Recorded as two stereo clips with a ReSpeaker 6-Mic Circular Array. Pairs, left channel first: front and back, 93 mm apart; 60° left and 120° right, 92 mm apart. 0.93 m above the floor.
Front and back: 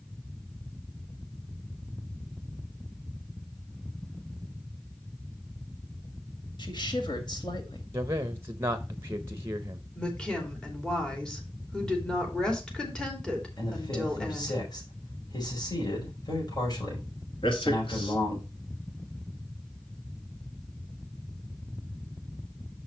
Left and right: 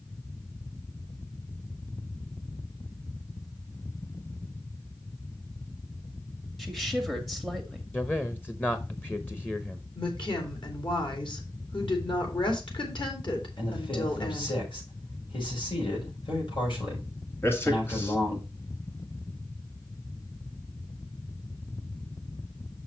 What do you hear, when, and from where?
6.6 s a woman speaking: 25° right, 2 m
7.9 s a man speaking: 125° left, 0.8 m
9.9 s a woman speaking: 80° left, 3 m
13.6 s a man speaking: 40° left, 5.5 m
17.4 s a man speaking: 5° right, 2.5 m